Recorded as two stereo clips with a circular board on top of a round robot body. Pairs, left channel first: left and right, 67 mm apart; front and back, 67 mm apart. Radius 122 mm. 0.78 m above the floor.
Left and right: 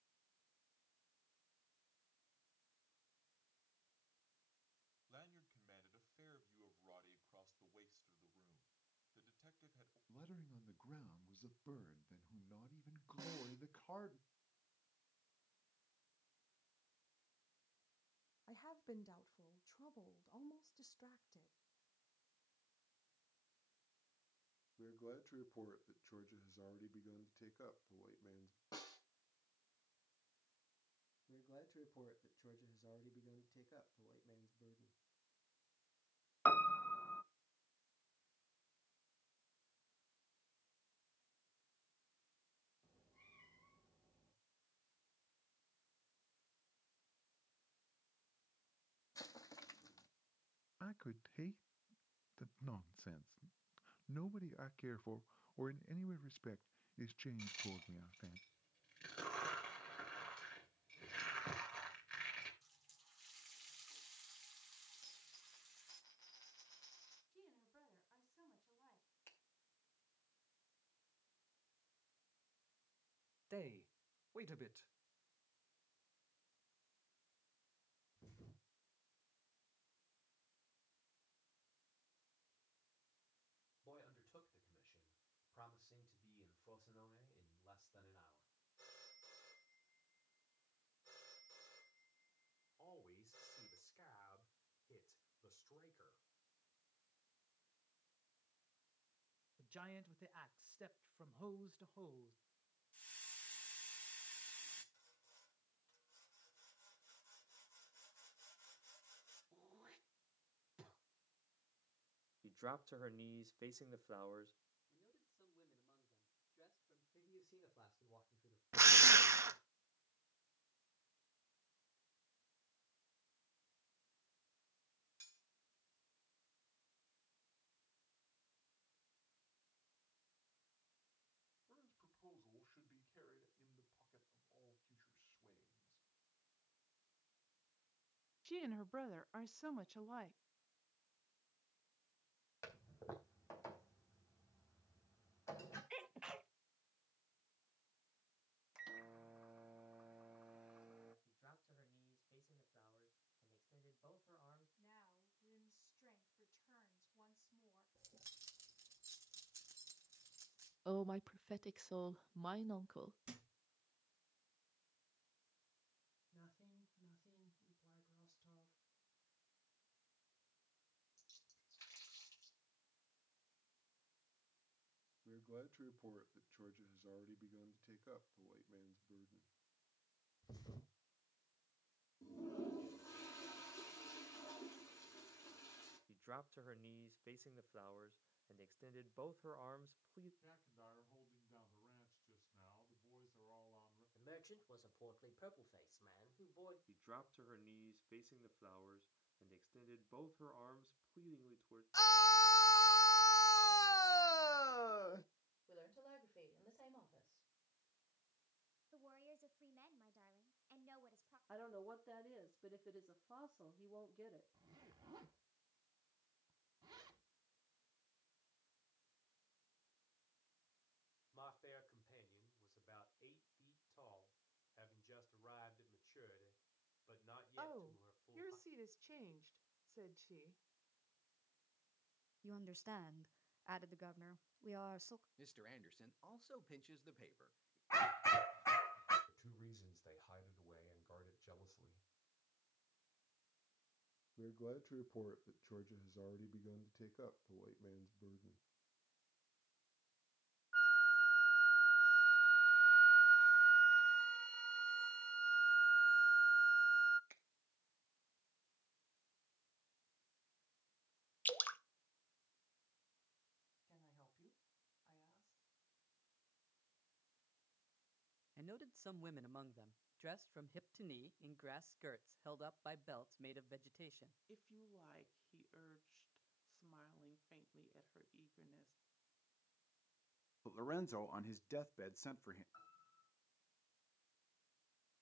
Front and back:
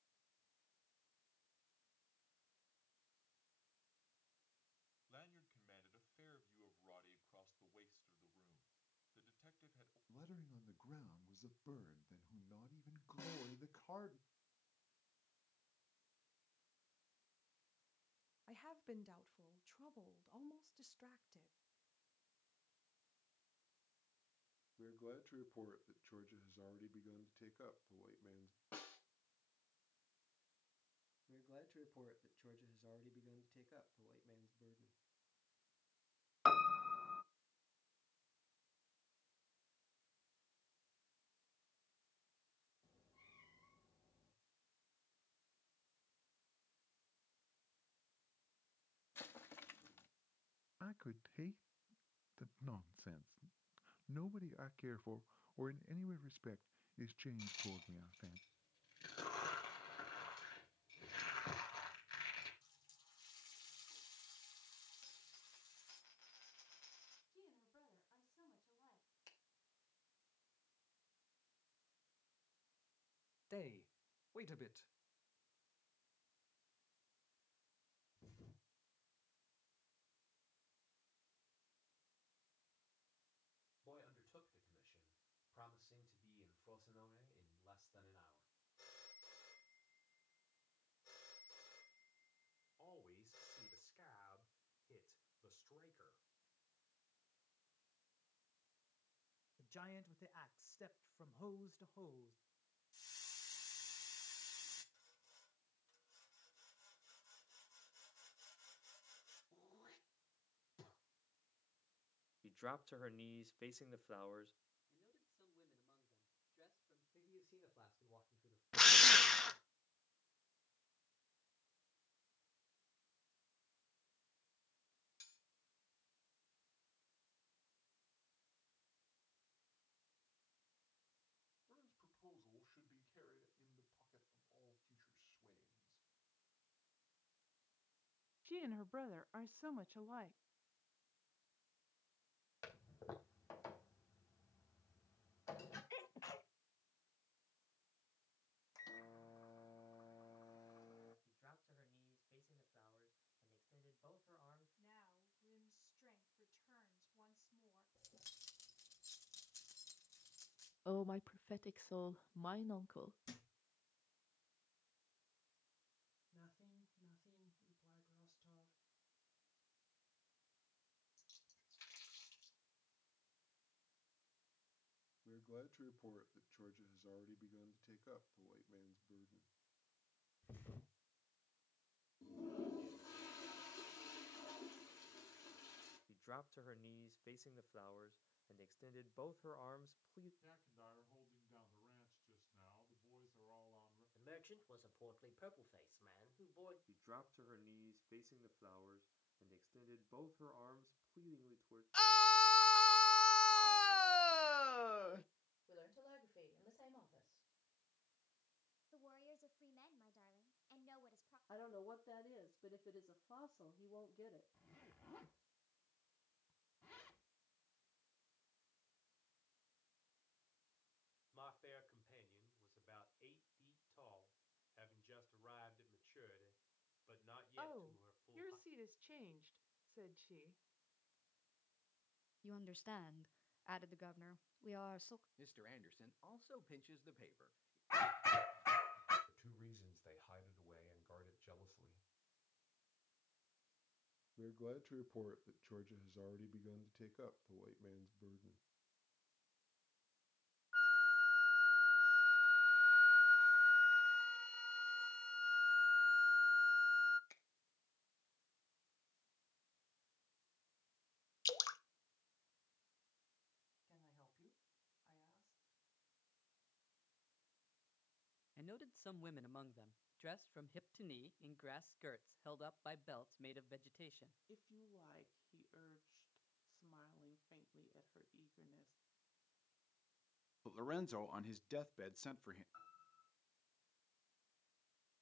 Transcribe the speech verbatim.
Lanyard commanded a fair view of Roddy across the waist of the room. The detective had... Fluttering on the ground was a bird than whom not even Glory the card... I have been doubtful, troubled, almost distracted. We are glad to report that Georgia has already begun to take up the white man's... We are glad to report that Georgia has already begun to take up the white man's burden. I could hate the nonsense. Nobody I care for, or in any way respect, is changed toward me, I fancy. She and her brother are so much alike. Day, wait a bit. Boy undertook the commission, promising to be in Frosinone in less than an hour. Always see the scab hit the striker. The giant with the axe stepped from hose to hose. She dropped to her knees, facing the flowers. I noted some women among them, dressed from... Maybe you've seen a Flaskin walking through the... Burr's proposal should be carried in the pocket of all future swains. She and her brother are so much alike. She dropped to her knees, facing the flowers, and extended both her arms. Now Rin's strength returns once more. Oh, my prophetic soul, mine uncle. Nothing, nothing, replied Rostov. We are glad to report that Georgia has already begun to take up the white man's burden. She dropped to her knees, facing the flowers, and extended both her arms, please. Jack and I are holding down the ranch just now. The boys are all on... The merchant was a portly, purple-faced man who bore... She dropped to her knees, facing the flowers, and extended both her arms pleadingly towards... Oh! We learned telegraphy in the same office. The warriors are free men, my darling, and know what is proper. I don't know what that is, but if it is a fossil, he won't get it. My fair companion was about eight feet tall, having just arrived at maturity, but not yet oh, to her full... your seat has changed, said she. You understand, added the governor. We are so... Mister Anderson also pinches the paper. For two reasons, they hide it away and guard it jealously. We are glad to report that Georgia has already begun to take up the white man's burden. Can I help you? I asked. I noted some women among them, dressed from hip to knee in grass skirts held up by belts made of vegetation. If you like, he urged, smiling faintly at her eagerness. But Lorenzo, on his deathbed, sent for him.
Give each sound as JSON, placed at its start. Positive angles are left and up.
{"t": 5.1, "sound": "a man speaking", "azimuth_deg": -55, "distance_m": 2.5}
{"t": 10.1, "sound": "a man speaking", "azimuth_deg": 25, "distance_m": 1.6}
{"t": 13.2, "sound": "a snare drum", "azimuth_deg": -50, "distance_m": 2.5}
{"t": 18.5, "sound": "a woman speaking", "azimuth_deg": 90, "distance_m": 1.2}
{"t": 24.8, "sound": "a man speaking", "azimuth_deg": 55, "distance_m": 1.7}
{"t": 28.7, "sound": "a snare drum", "azimuth_deg": 65, "distance_m": 5.0}
{"t": 31.3, "sound": "a man speaking", "azimuth_deg": 75, "distance_m": 2.0}
{"t": 36.5, "sound": "a piano", "azimuth_deg": 90, "distance_m": 0.9}
{"t": 42.8, "sound": "a cat meowing", "azimuth_deg": 30, "distance_m": 4.0}
{"t": 49.1, "sound": "an explosion", "azimuth_deg": 55, "distance_m": 0.9}
{"t": 50.8, "sound": "a man speaking", "azimuth_deg": 140, "distance_m": 0.5}
{"t": 57.4, "sound": "a crack", "azimuth_deg": 15, "distance_m": 4.0}
{"t": 62.6, "sound": "a running tap", "azimuth_deg": 0, "distance_m": 2.0}
{"t": 65.0, "sound": "a dropped coin", "azimuth_deg": 55, "distance_m": 5.5}
{"t": 67.3, "sound": "a woman speaking", "azimuth_deg": 0, "distance_m": 4.0}
{"t": 69.3, "sound": "a finger snap", "azimuth_deg": 35, "distance_m": 2.5}
{"t": 73.5, "sound": "a man speaking", "azimuth_deg": -40, "distance_m": 1.4}
{"t": 78.2, "sound": "a thud", "azimuth_deg": 40, "distance_m": 4.5}
{"t": 83.8, "sound": "a man speaking", "azimuth_deg": 45, "distance_m": 5.5}
{"t": 88.8, "sound": "a phone ringing", "azimuth_deg": 35, "distance_m": 6.5}
{"t": 92.8, "sound": "a man speaking", "azimuth_deg": 50, "distance_m": 4.0}
{"t": 99.6, "sound": "a man speaking", "azimuth_deg": -25, "distance_m": 1.4}
{"t": 102.9, "sound": "a hiss", "azimuth_deg": 20, "distance_m": 1.6}
{"t": 104.9, "sound": "sawing", "azimuth_deg": 40, "distance_m": 8.0}
{"t": 109.5, "sound": "throat clearing", "azimuth_deg": -15, "distance_m": 2.0}
{"t": 112.4, "sound": "a man speaking", "azimuth_deg": -95, "distance_m": 1.1}
{"t": 114.9, "sound": "a man speaking", "azimuth_deg": 50, "distance_m": 9.0}
{"t": 117.1, "sound": "a man speaking", "azimuth_deg": 55, "distance_m": 3.0}
{"t": 118.7, "sound": "a drill", "azimuth_deg": -80, "distance_m": 1.3}
{"t": 125.2, "sound": "cutlery clinking", "azimuth_deg": 40, "distance_m": 6.5}
{"t": 131.7, "sound": "a man speaking", "azimuth_deg": 30, "distance_m": 5.5}
{"t": 138.4, "sound": "a woman speaking", "azimuth_deg": -175, "distance_m": 0.6}
{"t": 142.6, "sound": "a toilet flushing", "azimuth_deg": 45, "distance_m": 3.5}
{"t": 145.9, "sound": "a sneeze", "azimuth_deg": -10, "distance_m": 0.7}
{"t": 148.8, "sound": "a microwave", "azimuth_deg": -15, "distance_m": 1.4}
{"t": 151.2, "sound": "a man speaking", "azimuth_deg": 55, "distance_m": 6.0}
{"t": 154.8, "sound": "a woman speaking", "azimuth_deg": 45, "distance_m": 7.0}
{"t": 157.9, "sound": "keys jangling", "azimuth_deg": -40, "distance_m": 1.9}
{"t": 160.8, "sound": "a woman speaking", "azimuth_deg": -15, "distance_m": 0.5}
{"t": 163.3, "sound": "a thud", "azimuth_deg": -20, "distance_m": 2.5}
{"t": 166.3, "sound": "a woman speaking", "azimuth_deg": 45, "distance_m": 5.5}
{"t": 171.2, "sound": "a splash", "azimuth_deg": 50, "distance_m": 7.5}
{"t": 175.2, "sound": "a man speaking", "azimuth_deg": -35, "distance_m": 2.0}
{"t": 180.4, "sound": "a thud", "azimuth_deg": 65, "distance_m": 1.3}
{"t": 182.2, "sound": "a toilet flushing", "azimuth_deg": 40, "distance_m": 2.5}
{"t": 186.1, "sound": "a man speaking", "azimuth_deg": -35, "distance_m": 0.9}
{"t": 190.4, "sound": "a man speaking", "azimuth_deg": 40, "distance_m": 6.0}
{"t": 194.2, "sound": "a man speaking", "azimuth_deg": 60, "distance_m": 2.5}
{"t": 196.9, "sound": "a man speaking", "azimuth_deg": -155, "distance_m": 1.4}
{"t": 201.9, "sound": "a scream", "azimuth_deg": 70, "distance_m": 0.8}
{"t": 205.7, "sound": "a woman speaking", "azimuth_deg": 20, "distance_m": 4.5}
{"t": 208.9, "sound": "a woman speaking", "azimuth_deg": -35, "distance_m": 1.8}
{"t": 211.5, "sound": "a woman speaking", "azimuth_deg": -10, "distance_m": 1.9}
{"t": 214.5, "sound": "a zipper", "azimuth_deg": -65, "distance_m": 1.6}
{"t": 221.3, "sound": "a man speaking", "azimuth_deg": 55, "distance_m": 3.0}
{"t": 227.6, "sound": "a woman speaking", "azimuth_deg": -120, "distance_m": 1.5}
{"t": 232.4, "sound": "a woman speaking", "azimuth_deg": -60, "distance_m": 0.7}
{"t": 235.4, "sound": "a man speaking", "azimuth_deg": 20, "distance_m": 1.1}
{"t": 237.9, "sound": "a dog barking", "azimuth_deg": 45, "distance_m": 3.0}
{"t": 239.3, "sound": "a man speaking", "azimuth_deg": 60, "distance_m": 4.0}
{"t": 244.4, "sound": "a man speaking", "azimuth_deg": 90, "distance_m": 1.2}
{"t": 250.7, "sound": "a flute", "azimuth_deg": 50, "distance_m": 0.9}
{"t": 257.3, "sound": "a finger snap", "azimuth_deg": -40, "distance_m": 1.7}
{"t": 261.4, "sound": "dripping", "azimuth_deg": 25, "distance_m": 0.7}
{"t": 263.9, "sound": "a woman speaking", "azimuth_deg": 45, "distance_m": 5.0}
{"t": 268.6, "sound": "a man speaking", "azimuth_deg": -50, "distance_m": 0.7}
{"t": 274.5, "sound": "a woman speaking", "azimuth_deg": 5, "distance_m": 1.9}
{"t": 280.6, "sound": "a man speaking", "azimuth_deg": 75, "distance_m": 0.9}
{"t": 282.7, "sound": "a piano", "azimuth_deg": 60, "distance_m": 9.0}